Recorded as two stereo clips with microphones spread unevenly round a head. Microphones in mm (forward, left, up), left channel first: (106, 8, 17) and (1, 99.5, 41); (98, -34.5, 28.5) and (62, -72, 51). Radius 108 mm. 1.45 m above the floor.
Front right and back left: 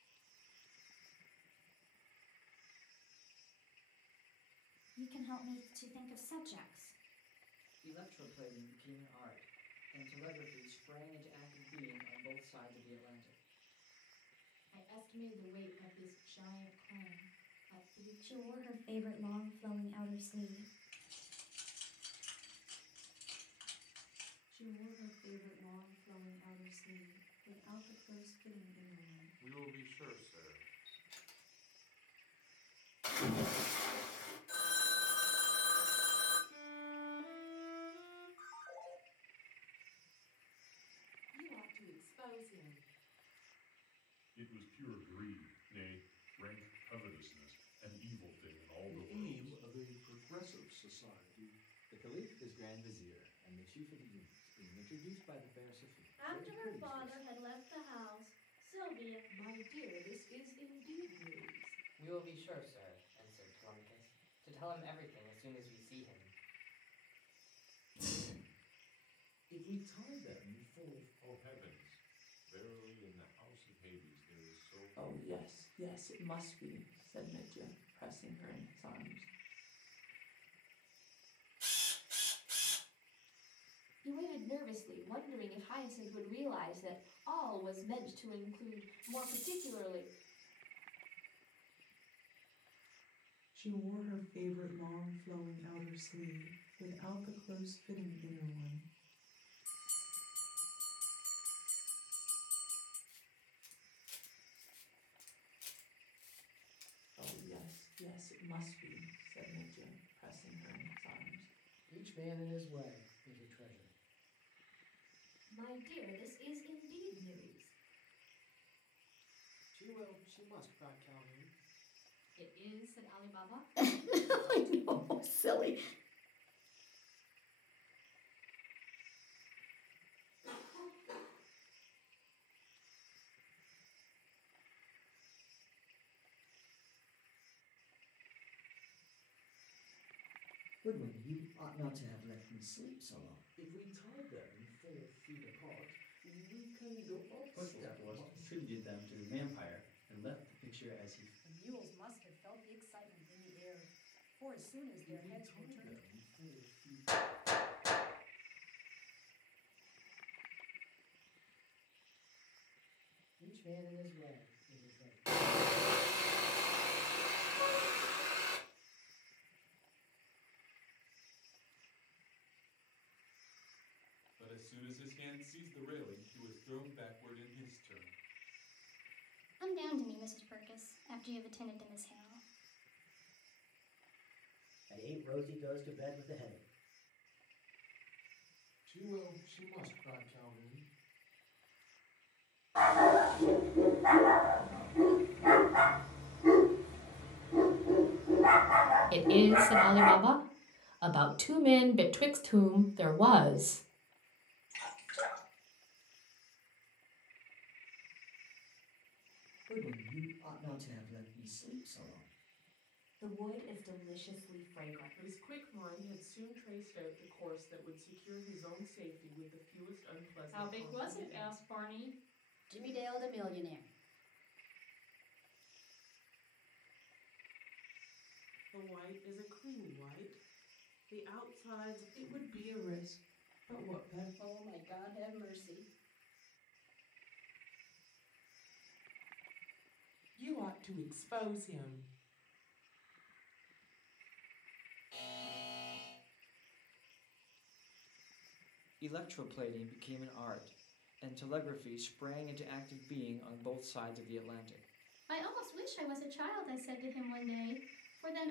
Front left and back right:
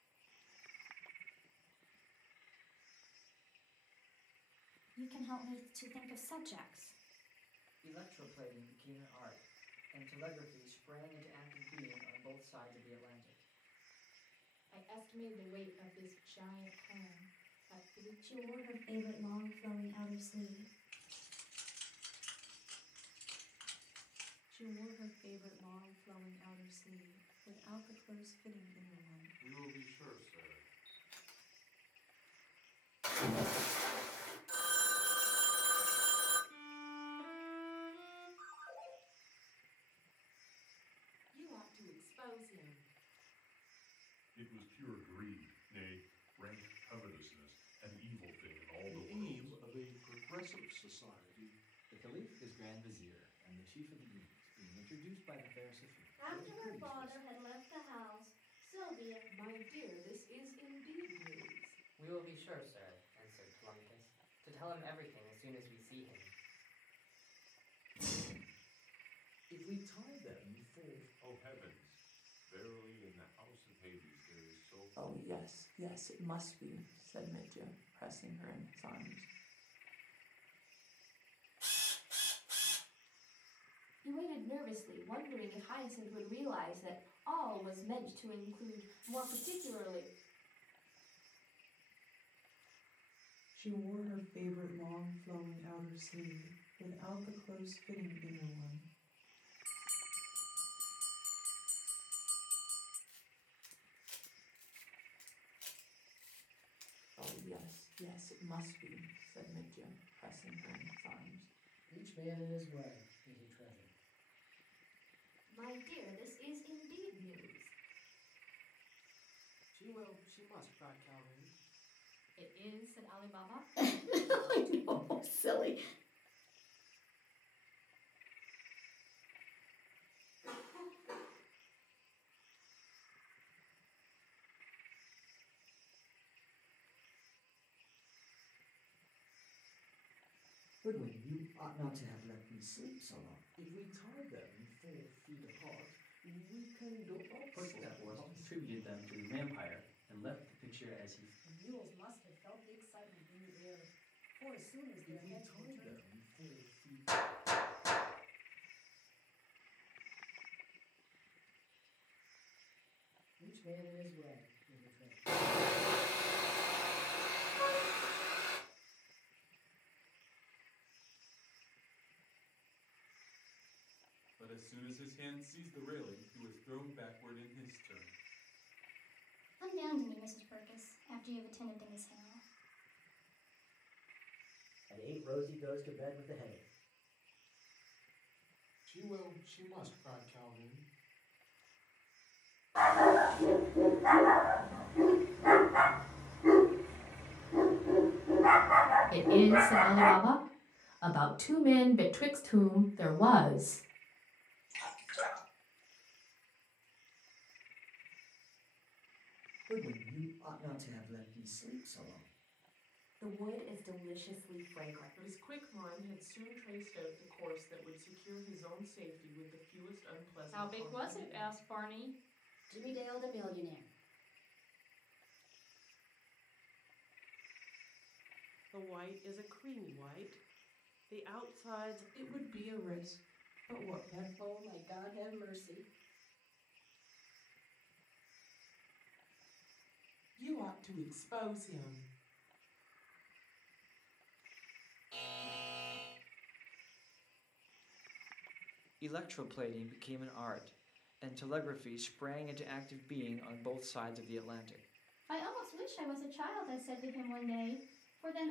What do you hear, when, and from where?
5.0 s a woman speaking: 35° right, 1.7 m; by 7.0 s 65° right, 0.8 m
7.8 s a man speaking: 65° right, 1.5 m
14.7 s a woman speaking: 50° right, 1.9 m
18.2 s a woman speaking: 40° left, 1.0 m
20.9 s keys jangling: 30° right, 2 m
24.5 s a woman speaking: 40° right, 1.5 m
29.4 s a man speaking: 60° left, 1.0 m
30.9 s a camera shutter: 40° right, 0.7 m
33.0 s a splash: 90° right, 1.4 m
34.5 s a phone ringing: 55° right, 1.3 m
36.5 s a violin: 60° right, 1.7 m
38.4 s a ringtone: 35° left, 0.9 m
41.3 s a woman speaking: 40° right, 1.7 m
44.4 s a man speaking: 85° right, 1.7 m
48.9 s a man speaking: 60° right, 1.0 m
51.9 s a man speaking: 60° right, 1.6 m
56.2 s a woman speaking: 160° right, 0.8 m
59.3 s a woman speaking: 75° right, 1.7 m
62.0 s a man speaking: 100° right, 1.1 m
68.0 s breathing: 20° right, 0.8 m
69.5 s a man speaking: 45° right, 1.8 m
71.2 s a man speaking: 75° right, 2 m
75.0 s a woman speaking: 100° right, 0.7 m
81.6 s a drill: 175° left, 0.7 m
84.0 s a woman speaking: 85° right, 1.7 m
89.0 s a rattle: 170° left, 0.8 m
93.5 s a woman speaking: 175° right, 0.8 m
99.7 s a bell: 75° right, 2 m
103.1 s a camera shutter: 40° right, 0.8 m
107.2 s a woman speaking: 100° right, 1.0 m
111.9 s a man speaking: 55° left, 1.0 m
115.5 s a woman speaking: 65° right, 1.9 m
119.7 s a man speaking: 5° right, 0.7 m
122.4 s a woman speaking: 65° right, 1.2 m
123.8 s a giggle: 30° left, 0.5 m
130.4 s a cough: 15° right, 1.2 m
140.8 s a man speaking: 70° right, 1.0 m
143.6 s a man speaking: 115° right, 0.7 m
147.5 s a man speaking: 80° right, 1.0 m
151.4 s a woman speaking: 45° left, 1.1 m
155.1 s a man speaking: 65° right, 1.3 m
157.1 s a gunshot: 25° left, 0.9 m
163.4 s a man speaking: 80° right, 2 m
165.3 s sawing: 125° left, 0.5 m
167.6 s a flute: 65° right, 0.5 m
174.4 s a man speaking: 5° left, 1.1 m
179.6 s a woman speaking: 50° left, 1.0 m
184.9 s a man speaking: 175° left, 0.7 m
188.9 s a man speaking: 45° right, 2 m
192.8 s a dog barking: 170° right, 1.1 m
199.1 s a woman speaking: 85° left, 0.6 m
204.7 s dripping: 135° right, 0.9 m
209.7 s a man speaking: 110° right, 0.9 m
213.2 s a woman speaking: 85° right, 1.4 m
215.2 s a woman speaking: 45° right, 1.7 m
220.5 s a woman speaking: 20° right, 1.2 m
222.7 s a woman speaking: 60° left, 0.8 m
228.7 s a woman speaking: 65° right, 0.7 m
232.1 s a woman speaking: 40° right, 2 m
234.4 s a woman speaking: 115° right, 1.0 m
240.4 s a woman speaking: 40° left, 1.0 m
245.1 s a buzzer: 25° right, 1.2 m
249.0 s a man speaking: 15° right, 0.5 m
255.3 s a woman speaking: 145° left, 0.5 m